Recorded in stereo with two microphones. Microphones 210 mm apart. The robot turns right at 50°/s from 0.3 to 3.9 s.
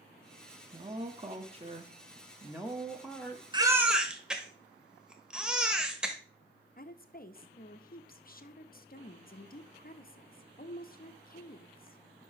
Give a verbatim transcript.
No culture. No art. At its base, there were heaps of shattered stones and deep crevices, almost like caves.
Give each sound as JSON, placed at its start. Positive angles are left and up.
{"t": 0.7, "sound": "a woman speaking", "azimuth_deg": -110, "distance_m": 0.9}
{"t": 3.5, "sound": "a baby crying", "side_deg": -20, "distance_m": 1.2}
{"t": 6.8, "sound": "a woman speaking", "side_deg": 45, "distance_m": 0.8}